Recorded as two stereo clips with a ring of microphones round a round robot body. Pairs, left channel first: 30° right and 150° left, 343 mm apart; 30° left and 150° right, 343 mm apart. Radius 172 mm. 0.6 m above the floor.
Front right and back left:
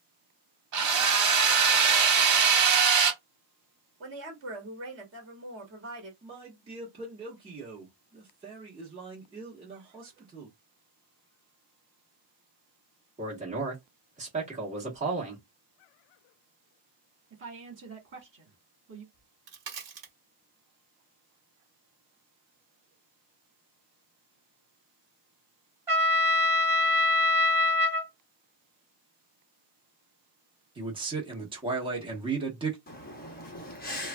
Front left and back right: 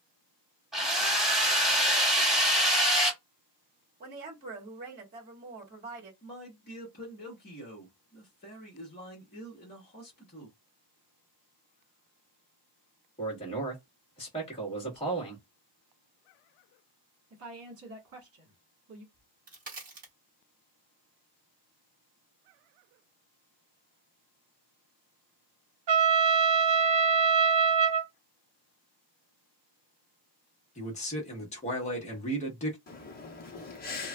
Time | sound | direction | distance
0.7 | a drill | 120° left | 1.5 m
4.0 | a woman speaking | 170° left | 1.3 m
6.2 | a man speaking | 80° left | 1.2 m
13.2 | a man speaking | 95° left | 1.3 m
17.3 | a woman speaking | 175° right | 1.5 m
19.1 | a crack | 150° left | 1.5 m
25.9 | a trumpet | 130° right | 1.2 m
30.8 | a man speaking | 85° left | 1.1 m
32.9 | breathing | straight ahead | 0.7 m